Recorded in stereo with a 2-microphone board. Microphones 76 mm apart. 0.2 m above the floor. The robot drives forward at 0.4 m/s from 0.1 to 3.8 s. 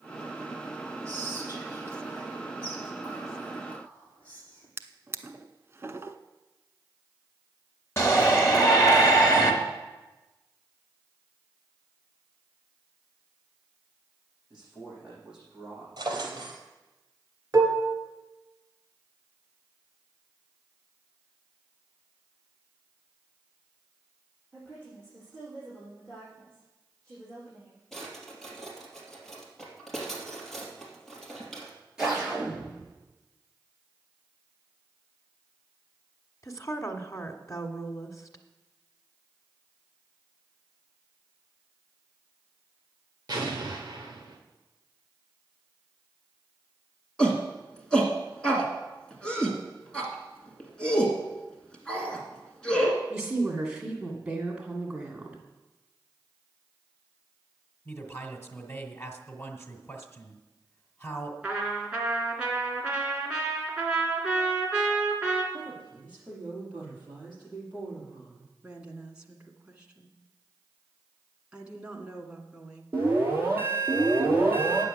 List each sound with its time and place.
1.1 s whispering: 30° right (ahead or behind), 6 m; by 4.7 s 25° right (ahead or behind), 7 m
4.8 s a drawer: 30° right (ahead or behind), 0.7 m
8.0 s a shout: 30° left (ahead or behind), 2.5 m
14.5 s a man speaking: 10° right (ahead or behind), 7.5 m
16.0 s a drawer: 55° right (ahead or behind), 3.5 m
17.5 s dishes clattering: 35° right (ahead or behind), 2 m
24.5 s a woman speaking: 15° left (ahead or behind), 6 m
27.9 s a drawer: 5° left (ahead or behind), 3 m
32.0 s a whoosh: 10° right (ahead or behind), 4.5 m
36.4 s a woman speaking: 45° left (ahead or behind), 1.4 m
43.3 s an explosion: 45° right (ahead or behind), 4.5 m
47.2 s a shout: 10° left (ahead or behind), 1.9 m
53.1 s a woman speaking: 10° right (ahead or behind), 2 m
57.9 s a man speaking: 35° left (ahead or behind), 1.7 m
61.4 s a trumpet: 10° right (ahead or behind), 3 m
65.5 s a woman speaking: 15° right (ahead or behind), 7 m
68.6 s a woman speaking: 15° right (ahead or behind), 1.9 m
72.9 s an alarm: 25° right (ahead or behind), 3 m